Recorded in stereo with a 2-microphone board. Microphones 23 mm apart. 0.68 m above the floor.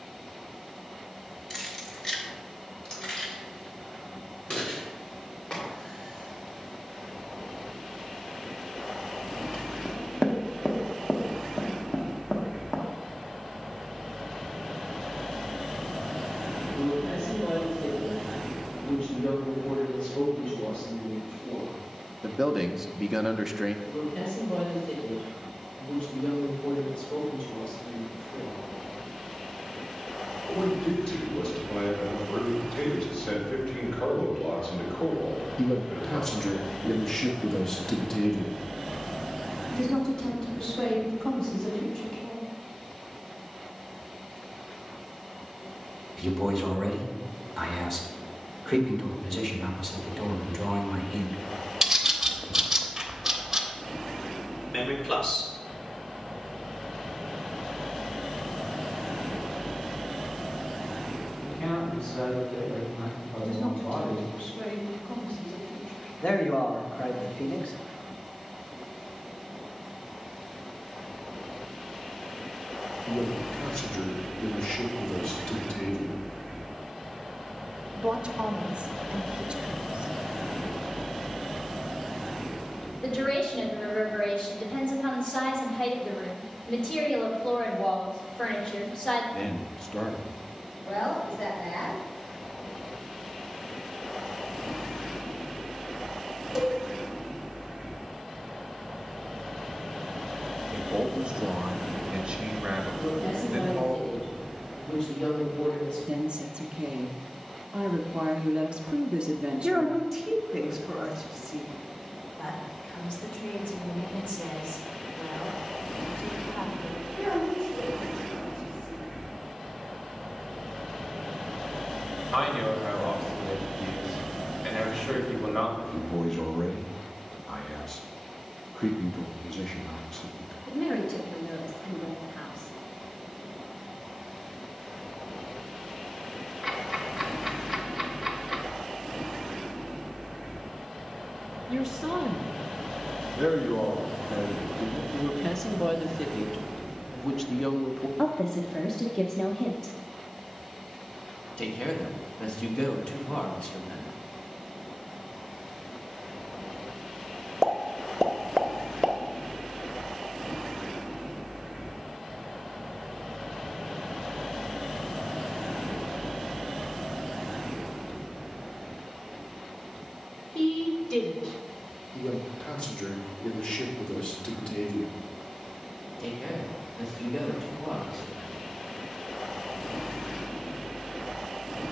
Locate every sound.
1.5 s keys jangling: 15° left (ahead or behind), 1.4 m; by 4.8 s 60° left (ahead or behind), 3 m
5.5 s a crack: 50° left (ahead or behind), 1.8 m
9.8 s knocking: 35° left (ahead or behind), 1.0 m
16.7 s a woman speaking: 75° left (ahead or behind), 3 m
22.2 s a man speaking: 5° right (ahead or behind), 0.5 m
23.9 s a woman speaking: 55° left (ahead or behind), 2.5 m
30.5 s a man speaking: 50° left (ahead or behind), 2.5 m
35.6 s a man speaking: 25° left (ahead or behind), 0.7 m
39.7 s a woman speaking: 40° left (ahead or behind), 3 m
46.2 s a man speaking: 20° left (ahead or behind), 1.4 m
51.8 s a bird: 15° right (ahead or behind), 0.8 m
54.7 s a man speaking: 30° left (ahead or behind), 2 m
61.4 s a man speaking: 65° left (ahead or behind), 3.5 m
63.4 s a woman speaking: 75° left (ahead or behind), 3 m
66.2 s a man speaking: 65° left (ahead or behind), 1.2 m
73.0 s a man speaking: 45° left (ahead or behind), 1.7 m
78.0 s a woman speaking: 50° right (ahead or behind), 0.8 m
83.0 s a woman speaking: 45° left (ahead or behind), 2 m
89.3 s a man speaking: 30° left (ahead or behind), 0.7 m
90.8 s a woman speaking: 70° left (ahead or behind), 2.5 m
96.5 s a cowbell: centre (ahead or behind), 1.0 m
100.7 s a man speaking: 45° right (ahead or behind), 0.7 m
102.9 s a woman speaking: 80° left, 3 m
106.1 s a woman speaking: 40° right (ahead or behind), 0.6 m
109.6 s a woman speaking: 10° left (ahead or behind), 0.7 m
112.4 s a woman speaking: 75° left (ahead or behind), 1.9 m
117.2 s a woman speaking: 60° left (ahead or behind), 3 m
122.3 s a man speaking: 25° left (ahead or behind), 1.4 m
125.8 s a man speaking: 20° left (ahead or behind), 0.6 m
130.7 s a woman speaking: 45° left (ahead or behind), 1.0 m
136.6 s ticking: 5° left (ahead or behind), 1.1 m
141.7 s a woman speaking: centre (ahead or behind), 0.6 m
143.4 s a man speaking: 25° left (ahead or behind), 1.1 m
145.1 s a woman speaking: 20° left (ahead or behind), 0.6 m
148.2 s a woman speaking: 20° left (ahead or behind), 0.6 m
151.6 s a man speaking: 50° left (ahead or behind), 1.0 m
157.6 s a pop: 5° left (ahead or behind), 0.6 m
170.6 s a woman speaking: 45° left (ahead or behind), 1.9 m
172.1 s a man speaking: 50° left (ahead or behind), 1.4 m
176.2 s a man speaking: 20° left (ahead or behind), 1.2 m